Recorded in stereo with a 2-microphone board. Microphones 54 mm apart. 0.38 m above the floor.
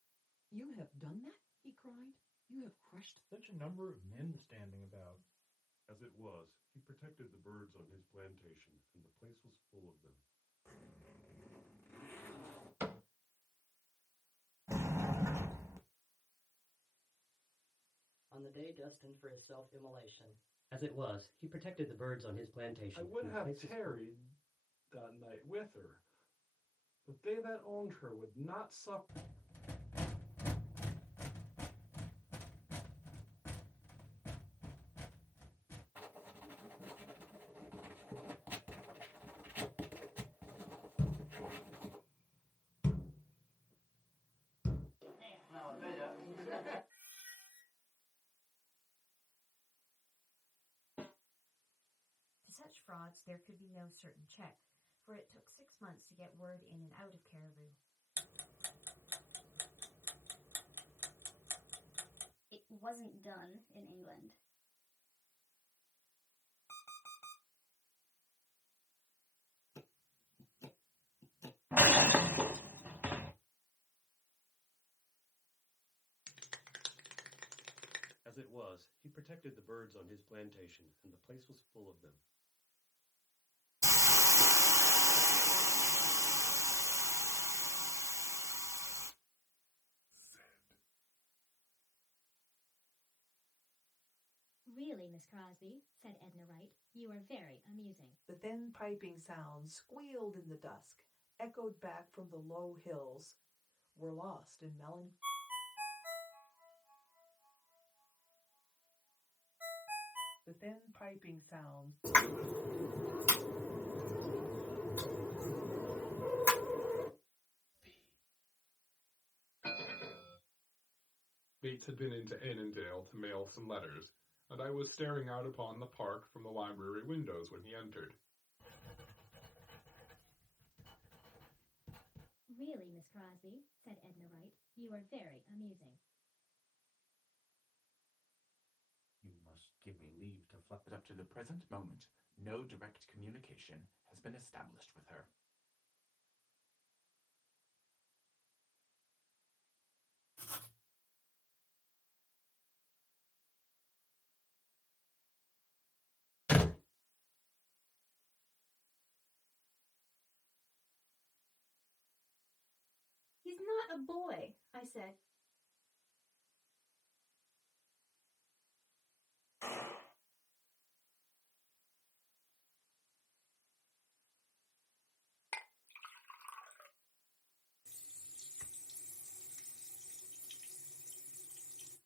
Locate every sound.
0.5 s a woman speaking: 20° left (ahead or behind), 1.2 m
3.3 s a man speaking: 25° right (ahead or behind), 1.3 m
5.9 s a man speaking: 15° left (ahead or behind), 1.4 m
10.7 s a zipper: 50° left (ahead or behind), 1.4 m
12.8 s a cupboard door: 55° right (ahead or behind), 0.8 m
14.7 s a sliding door: 80° right, 0.8 m
18.3 s a man speaking: 30° right (ahead or behind), 1.6 m
20.7 s a man speaking: 20° right (ahead or behind), 1.7 m
22.9 s a man speaking: 10° left (ahead or behind), 1.1 m
29.1 s a rattle: 45° left (ahead or behind), 1.8 m
36.0 s writing: 40° right (ahead or behind), 0.9 m
41.0 s a thud: 35° left (ahead or behind), 1.4 m
45.0 s laughter: 10° right (ahead or behind), 1.7 m
46.9 s a squeak: 35° right (ahead or behind), 0.8 m
51.0 s a snare drum: 20° right (ahead or behind), 1.3 m
52.4 s a woman speaking: 45° left (ahead or behind), 2.0 m
58.2 s ticking: 45° right (ahead or behind), 0.6 m
62.5 s a woman speaking: 35° left (ahead or behind), 1.8 m
66.7 s an alarm clock: 50° left (ahead or behind), 1.4 m
69.8 s ticking: 75° left (ahead or behind), 0.7 m
71.7 s breaking glass: 30° right (ahead or behind), 0.5 m
76.3 s a finger snap: 20° right (ahead or behind), 0.6 m
78.2 s a man speaking: 15° right (ahead or behind), 0.9 m
83.8 s a hiss: 85° right, 0.7 m
90.1 s whispering: 40° left (ahead or behind), 1.1 m
94.7 s a woman speaking: 15° left (ahead or behind), 1.0 m
98.3 s a woman speaking: 10° right (ahead or behind), 1.2 m
105.2 s a ringtone: 30° right (ahead or behind), 0.5 m
110.5 s a woman speaking: 30° left (ahead or behind), 1.7 m
112.0 s a pop: 25° left (ahead or behind), 1.5 m
117.7 s whispering: 10° left (ahead or behind), 1.3 m
119.6 s a bell: 30° left (ahead or behind), 1.4 m
121.6 s a man speaking: 20° left (ahead or behind), 1.0 m
128.6 s writing: 20° left (ahead or behind), 1.4 m
132.5 s a woman speaking: 25° left (ahead or behind), 0.9 m
139.2 s a man speaking: 40° left (ahead or behind), 1.8 m
140.9 s a man speaking: 10° right (ahead or behind), 1.2 m
150.4 s writing: 45° left (ahead or behind), 1.8 m
156.5 s a door slam: 30° left (ahead or behind), 1.6 m
163.4 s a woman speaking: 10° left (ahead or behind), 1.3 m
169.6 s a gunshot: 55° left (ahead or behind), 1.2 m
175.5 s a clink: 35° left (ahead or behind), 0.6 m
177.8 s a running tap: 15° right (ahead or behind), 1.1 m